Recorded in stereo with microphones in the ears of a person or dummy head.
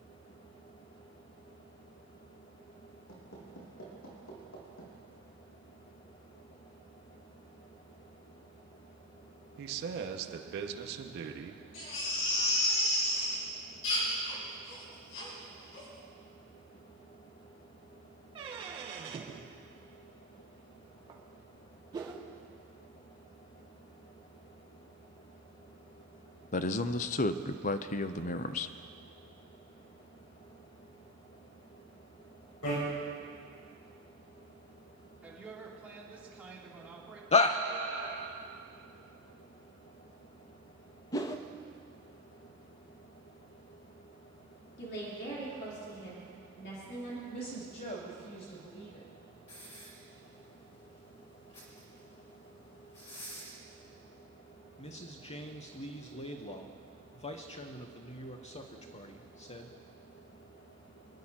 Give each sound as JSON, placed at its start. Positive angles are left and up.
{"t": 3.1, "sound": "footsteps", "side_deg": 75, "distance_m": 5.0}
{"t": 9.6, "sound": "a man speaking", "side_deg": -65, "distance_m": 1.5}
{"t": 11.7, "sound": "a baby crying", "side_deg": 75, "distance_m": 6.0}
{"t": 18.4, "sound": "a squeak", "side_deg": -35, "distance_m": 1.5}
{"t": 21.9, "sound": "a whoosh", "side_deg": -25, "distance_m": 1.4}
{"t": 26.5, "sound": "a man speaking", "side_deg": 40, "distance_m": 0.6}
{"t": 32.6, "sound": "a bicycle bell", "side_deg": 80, "distance_m": 5.5}
{"t": 35.2, "sound": "a woman speaking", "side_deg": -10, "distance_m": 3.0}
{"t": 37.3, "sound": "a shout", "side_deg": 30, "distance_m": 0.8}
{"t": 41.1, "sound": "a whoosh", "side_deg": 20, "distance_m": 0.7}
{"t": 44.8, "sound": "a woman speaking", "side_deg": 60, "distance_m": 3.5}
{"t": 47.3, "sound": "a woman speaking", "side_deg": 45, "distance_m": 3.0}
{"t": 49.5, "sound": "a hiss", "side_deg": 30, "distance_m": 2.5}
{"t": 54.8, "sound": "a man speaking", "side_deg": 30, "distance_m": 0.9}